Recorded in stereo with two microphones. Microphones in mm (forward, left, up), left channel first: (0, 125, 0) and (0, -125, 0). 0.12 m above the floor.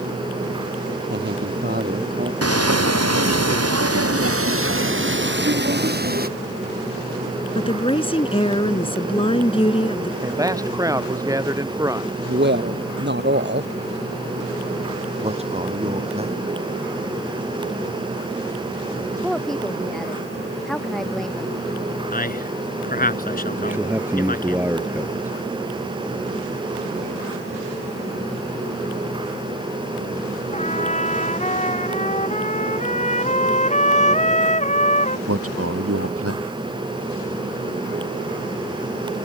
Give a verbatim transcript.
But the bracing air and the sublime beauty of the... A vast crowd was gathered in front. Well, not all. What's all your plan? Poor people, he added. How can I blame them? I... Perhaps I shall know. I shall have to use the wire cutter. What's all your plan?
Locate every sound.
1.1 s a man speaking: 45° right (ahead or behind); by 2.3 s 30° right (ahead or behind)
2.4 s footsteps: 70° right (ahead or behind); by 6.3 s 40° right (ahead or behind)
7.5 s a woman speaking: 20° left (ahead or behind)
10.2 s a man speaking: 15° right (ahead or behind)
12.2 s a woman speaking: 45° right (ahead or behind)
15.2 s a man speaking: 25° right (ahead or behind)
19.2 s a woman speaking: centre (ahead or behind)
22.1 s a man speaking: 35° left (ahead or behind)
23.6 s a man speaking: 10° right (ahead or behind)
30.5 s a trumpet: 30° left (ahead or behind)
35.3 s a man speaking: 65° right (ahead or behind)